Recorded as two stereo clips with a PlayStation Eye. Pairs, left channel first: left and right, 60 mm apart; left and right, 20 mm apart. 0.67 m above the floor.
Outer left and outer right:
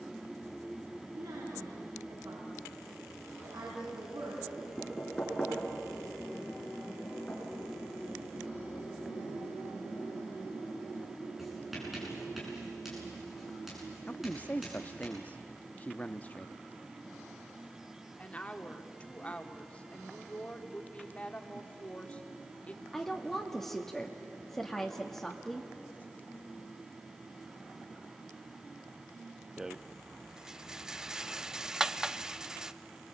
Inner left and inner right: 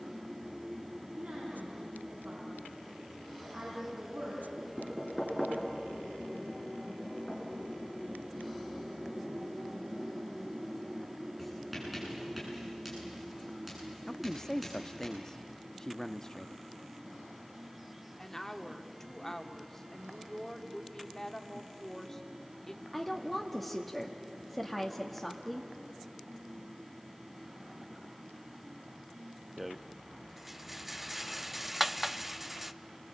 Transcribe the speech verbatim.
How can you say such things? She remonstrated. An hour, two hours, and New York would be metamorphosed I don't into. want a suitor, said Hyacinth softly. Yo.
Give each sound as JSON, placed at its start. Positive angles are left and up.
{"t": 1.1, "sound": "a woman speaking", "side_deg": -85, "distance_m": 5.0}
{"t": 4.6, "sound": "knocking", "side_deg": 10, "distance_m": 6.0}
{"t": 11.4, "sound": "writing", "side_deg": -5, "distance_m": 9.0}
{"t": 14.1, "sound": "a man speaking", "side_deg": 25, "distance_m": 0.9}
{"t": 18.2, "sound": "a woman speaking", "side_deg": 20, "distance_m": 1.7}
{"t": 22.9, "sound": "a woman speaking", "side_deg": 5, "distance_m": 1.3}
{"t": 29.6, "sound": "a rattle", "side_deg": -10, "distance_m": 0.5}